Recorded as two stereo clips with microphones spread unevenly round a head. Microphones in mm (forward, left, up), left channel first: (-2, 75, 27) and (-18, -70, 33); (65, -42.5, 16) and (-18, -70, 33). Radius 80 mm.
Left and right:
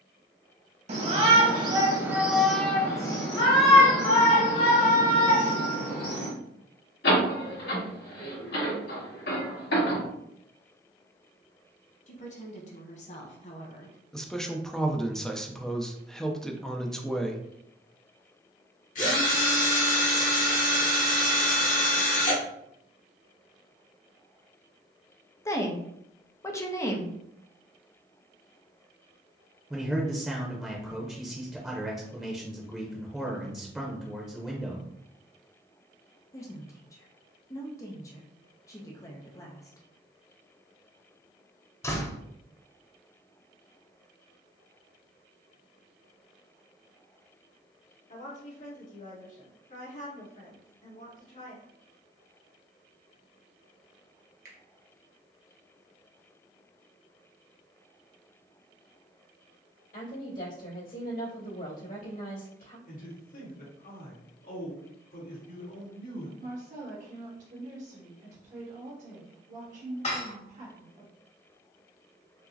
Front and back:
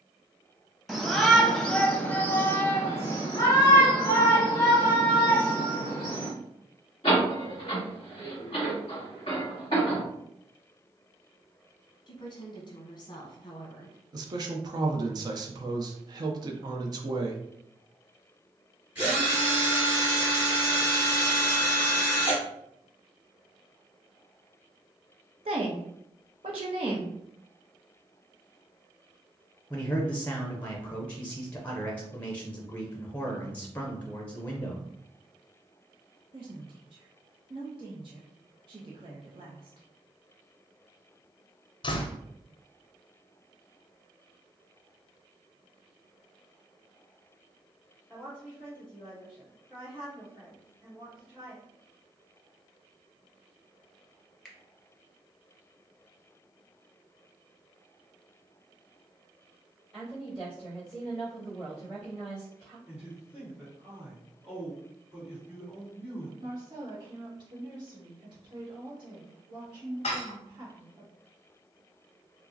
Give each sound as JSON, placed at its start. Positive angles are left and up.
{"t": 0.9, "sound": "a shout", "azimuth_deg": -65, "distance_m": 1.2}
{"t": 7.0, "sound": "a door slam", "azimuth_deg": 80, "distance_m": 1.8}
{"t": 12.1, "sound": "a woman speaking", "azimuth_deg": 50, "distance_m": 0.9}
{"t": 14.1, "sound": "a man speaking", "azimuth_deg": 165, "distance_m": 0.5}
{"t": 18.9, "sound": "a drill", "azimuth_deg": 120, "distance_m": 1.3}
{"t": 25.4, "sound": "a woman speaking", "azimuth_deg": 155, "distance_m": 0.6}
{"t": 29.7, "sound": "a man speaking", "azimuth_deg": -10, "distance_m": 0.7}
{"t": 36.3, "sound": "a woman speaking", "azimuth_deg": 150, "distance_m": 0.5}
{"t": 41.8, "sound": "a door slam", "azimuth_deg": 15, "distance_m": 0.5}
{"t": 48.1, "sound": "a woman speaking", "azimuth_deg": 115, "distance_m": 1.4}
{"t": 54.5, "sound": "a finger snap", "azimuth_deg": -65, "distance_m": 1.2}
{"t": 59.9, "sound": "a woman speaking", "azimuth_deg": 105, "distance_m": 2.0}
{"t": 62.9, "sound": "a man speaking", "azimuth_deg": 115, "distance_m": 1.5}
{"t": 66.4, "sound": "a woman speaking", "azimuth_deg": -130, "distance_m": 1.3}
{"t": 70.0, "sound": "dishes clattering", "azimuth_deg": 30, "distance_m": 0.6}